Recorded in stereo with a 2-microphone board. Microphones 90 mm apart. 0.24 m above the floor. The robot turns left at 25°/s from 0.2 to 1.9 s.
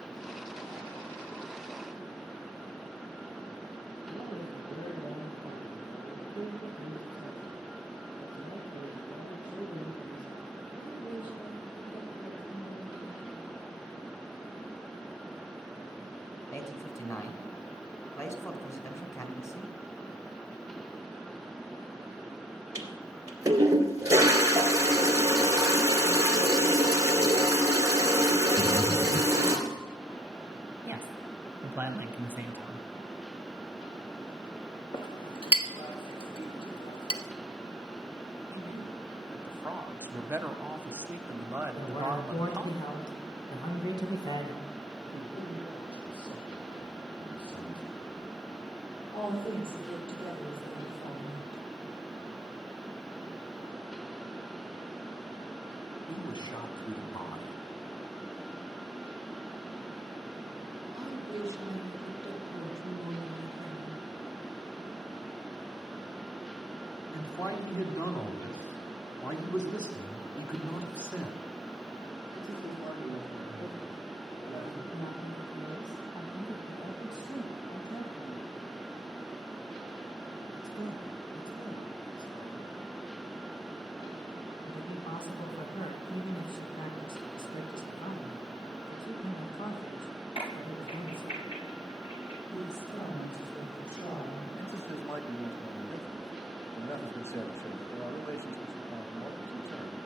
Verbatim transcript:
eighteen fifty-nine, placed for the presidential candidacy. Yes. Reply like in the same time. Frogs, you're better off asleep in the mud. The water pouring to be held, the hungry to be fed. All things that live together is going to fall in. He was shot through the body. I wish I picked up poetry more than I can. And why he had done all this, why he was listening, he could not have said. This is the party of the book. That is not in the place. I think I could sleep. I can't. It would be possible for her, even if she practiced the strictest economy, to keep him in confidence that he was innocent. These stones were strong. Ancestors might be much more different, and that has been said, so there are relationships between multiple terms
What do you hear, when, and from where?
4.1 s a man speaking: 50° left (ahead or behind), 3.5 m
10.8 s a woman speaking: 50° left (ahead or behind), 7 m
16.5 s a man speaking: 30° left (ahead or behind), 2 m
22.8 s a toilet flushing: 35° right (ahead or behind), 2.5 m
28.6 s breathing: 85° left, 3 m
30.9 s a woman speaking: 20° right (ahead or behind), 1.3 m
34.9 s a clink: 55° left (ahead or behind), 1.4 m
38.5 s a woman speaking: 20° right (ahead or behind), 1.0 m
41.8 s a man speaking: 45° left (ahead or behind), 3 m
45.1 s a man speaking: 55° left (ahead or behind), 8 m
49.1 s a woman speaking: 65° left (ahead or behind), 8 m
56.1 s a man speaking: 50° left (ahead or behind), 2 m
60.9 s a woman speaking: 30° right (ahead or behind), 2.5 m
67.1 s a man speaking: 35° left (ahead or behind), 1.6 m
72.3 s a man speaking: 60° left (ahead or behind), 6.5 m
74.9 s a woman speaking: 50° left (ahead or behind), 1.6 m
80.5 s a man speaking: 45° left (ahead or behind), 4 m
84.6 s a man speaking: 60° left (ahead or behind), 2.5 m
90.3 s a crack: 85° left, 7.5 m
92.5 s a woman speaking: 50° left (ahead or behind), 9 m
94.6 s a man speaking: 25° left (ahead or behind), 1.3 m